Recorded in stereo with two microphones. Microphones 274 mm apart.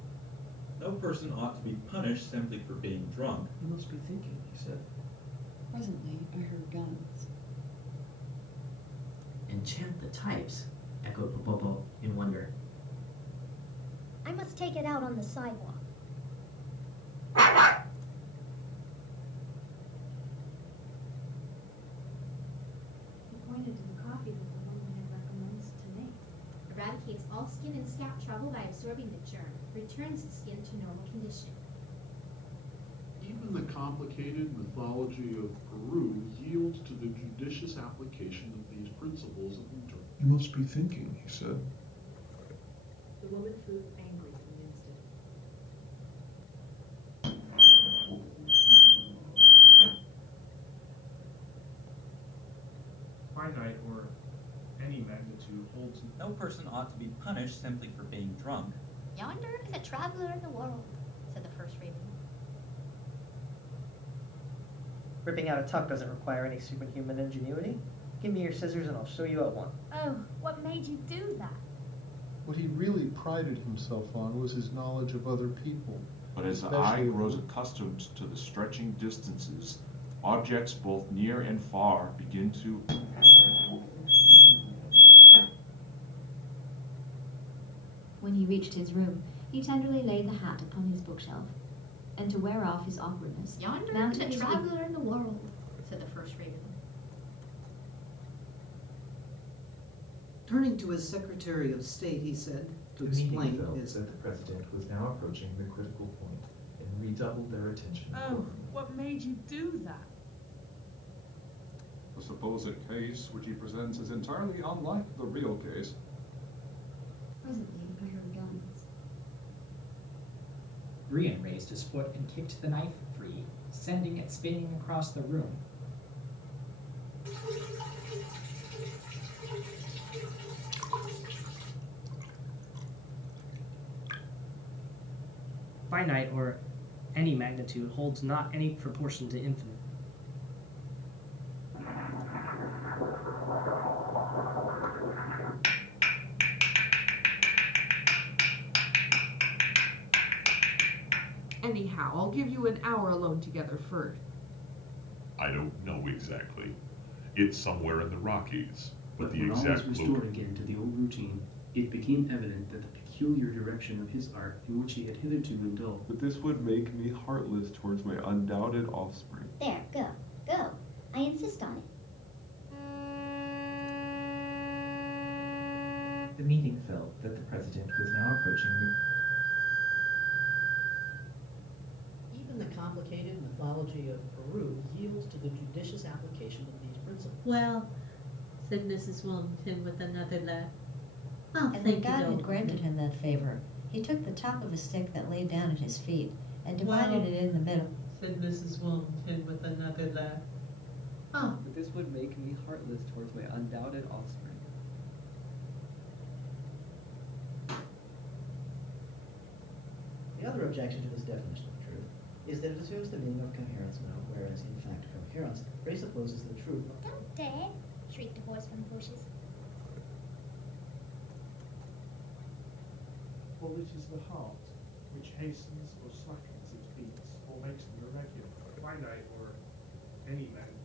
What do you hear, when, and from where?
0.8 s a man speaking: 70° right (ahead or behind), 4 m
3.6 s a man speaking: 30° right (ahead or behind), 3 m
5.7 s a woman speaking: 25° right (ahead or behind), 1.3 m
9.5 s a man speaking: 35° left (ahead or behind), 2 m
14.2 s a woman speaking: 5° right (ahead or behind), 0.9 m
17.4 s a dog barking: 60° right (ahead or behind), 0.8 m
23.3 s a woman speaking: 70° right (ahead or behind), 3.5 m
26.7 s a woman speaking: 50° right (ahead or behind), 2.5 m
33.2 s a man speaking: 5° left (ahead or behind), 3 m
40.2 s a man speaking: 30° left (ahead or behind), 1.8 m
43.2 s a woman speaking: 40° right (ahead or behind), 3.5 m
47.2 s a fire alarm: 25° right (ahead or behind), 2 m
53.4 s a man speaking: 40° right (ahead or behind), 3 m
56.2 s a man speaking: 10° right (ahead or behind), 1.2 m
59.1 s a woman speaking: centre (ahead or behind), 1.3 m
65.3 s a man speaking: centre (ahead or behind), 1.0 m
69.9 s a woman speaking: 5° right (ahead or behind), 1.0 m
72.5 s a man speaking: 15° right (ahead or behind), 1.4 m
76.4 s a man speaking: 20° right (ahead or behind), 1.6 m
82.9 s a fire alarm: 15° left (ahead or behind), 2.5 m
88.2 s a woman speaking: 15° left (ahead or behind), 1.8 m
93.6 s a woman speaking: 55° right (ahead or behind), 1.7 m
100.5 s a man speaking: centre (ahead or behind), 3.5 m
103.0 s a man speaking: 70° right (ahead or behind), 4 m
108.1 s a woman speaking: centre (ahead or behind), 1.4 m
112.2 s a man speaking: 15° right (ahead or behind), 1.5 m
117.4 s a woman speaking: 5° left (ahead or behind), 3 m
121.1 s a man speaking: 65° right (ahead or behind), 4 m
127.2 s dripping: 10° right (ahead or behind), 3.5 m
130.7 s a splash: 15° right (ahead or behind), 0.8 m
135.9 s a man speaking: 10° right (ahead or behind), 1.7 m
141.7 s boiling: 80° right, 3.5 m
145.6 s a clap: 25° left (ahead or behind), 1.2 m
151.6 s a woman speaking: 20° right (ahead or behind), 1.8 m
155.4 s a man speaking: 35° left (ahead or behind), 1.2 m
159.2 s a man speaking: 70° right (ahead or behind), 3.5 m
166.1 s a man speaking: 5° right (ahead or behind), 1.5 m
169.6 s a woman speaking: 25° left (ahead or behind), 1.1 m
172.7 s a violin: 65° right (ahead or behind), 1.7 m
176.4 s a man speaking: 35° right (ahead or behind), 2.0 m
177.9 s a flute: 45° left (ahead or behind), 1.2 m
182.3 s a man speaking: 30° right (ahead or behind), 3.5 m
187.4 s a woman speaking: 40° right (ahead or behind), 3 m
191.7 s a woman speaking: 30° left (ahead or behind), 1.6 m
196.8 s a woman speaking: 70° right (ahead or behind), 4.5 m
201.6 s a man speaking: 35° right (ahead or behind), 1.3 m
207.7 s a pop: 75° right (ahead or behind), 2 m
210.4 s a man speaking: 15° right (ahead or behind), 4 m
217.0 s a woman speaking: 30° left (ahead or behind), 1.1 m
223.6 s a man speaking: 25° left (ahead or behind), 2 m
228.8 s a man speaking: 45° right (ahead or behind), 1.9 m